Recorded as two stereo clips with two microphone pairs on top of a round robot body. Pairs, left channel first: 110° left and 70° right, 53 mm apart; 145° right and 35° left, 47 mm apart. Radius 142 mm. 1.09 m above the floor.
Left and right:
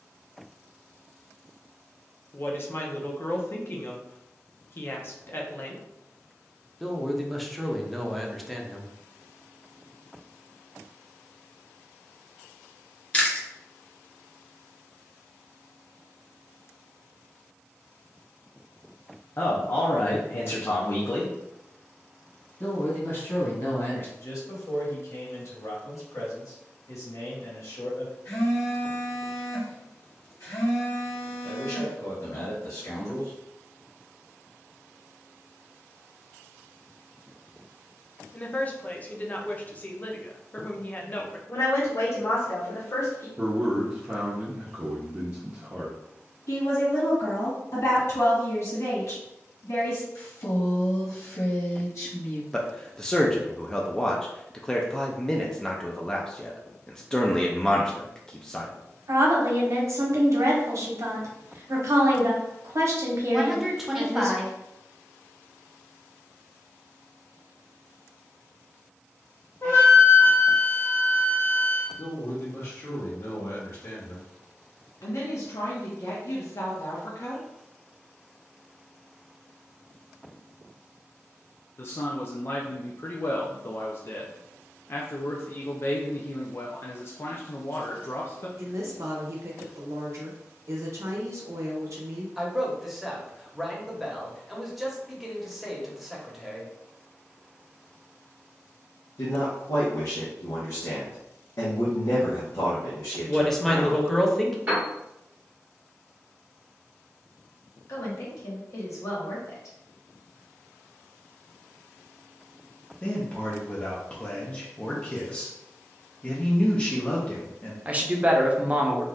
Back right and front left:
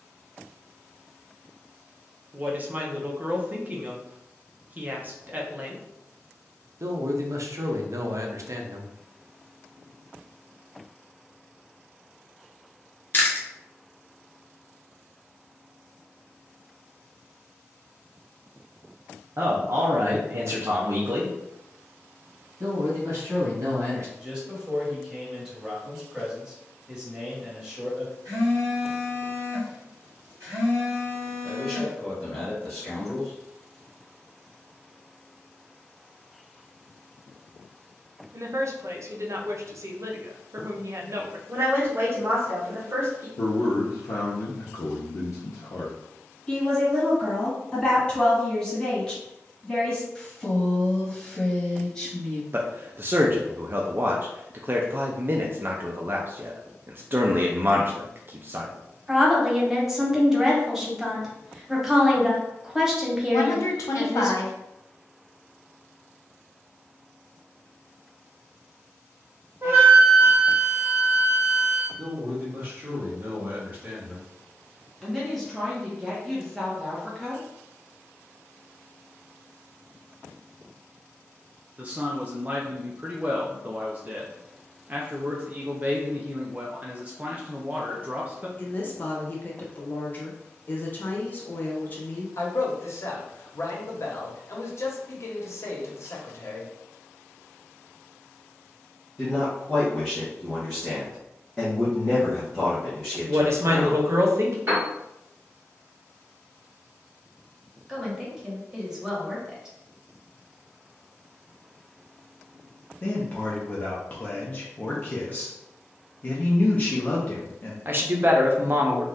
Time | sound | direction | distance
2.3 | a woman speaking | 85° left | 0.9 m
6.8 | a man speaking | 20° left | 0.6 m
13.1 | chewing | 175° left | 1.0 m
19.4 | a man speaking | 65° left | 0.6 m
22.6 | a man speaking | 70° left | 1.6 m
24.2 | a man speaking | 115° left | 1.5 m
28.2 | a phone buzzing | 80° left | 1.5 m
31.4 | a man speaking | 140° left | 1.5 m
38.3 | a woman speaking | 50° left | 0.7 m
41.5 | a woman speaking | 75° left | 1.2 m
43.4 | a man speaking | 130° right | 0.6 m
46.5 | a woman speaking | 140° left | 1.8 m
50.1 | a woman speaking | 135° left | 1.7 m
52.5 | a man speaking | 40° left | 0.5 m
59.1 | a woman speaking | 50° right | 0.9 m
63.3 | a woman speaking | 155° right | 0.6 m
69.6 | a flute | 75° left | 1.3 m
72.0 | a man speaking | 95° left | 1.1 m
75.0 | a woman speaking | 130° left | 0.9 m
81.8 | a man speaking | 90° left | 0.6 m
88.6 | a woman speaking | 90° right | 0.7 m
92.4 | a man speaking | 155° right | 1.1 m
99.2 | a man speaking | 135° left | 0.9 m
103.3 | a woman speaking | 25° left | 0.9 m
104.7 | a piano | 5° right | 0.8 m
107.9 | a woman speaking | 115° left | 1.4 m
113.0 | a man speaking | 175° left | 0.8 m
117.8 | a man speaking | 10° right | 0.7 m